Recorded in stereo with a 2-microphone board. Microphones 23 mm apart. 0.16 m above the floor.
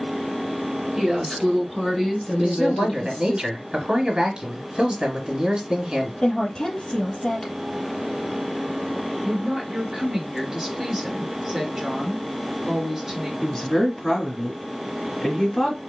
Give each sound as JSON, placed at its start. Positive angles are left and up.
{"t": 1.0, "sound": "a woman speaking", "side_deg": -5, "distance_m": 1.9}
{"t": 2.4, "sound": "a man speaking", "side_deg": -35, "distance_m": 2.0}
{"t": 6.2, "sound": "a woman speaking", "side_deg": 45, "distance_m": 3.0}
{"t": 9.2, "sound": "a woman speaking", "side_deg": -20, "distance_m": 1.8}
{"t": 13.4, "sound": "a woman speaking", "side_deg": 15, "distance_m": 1.6}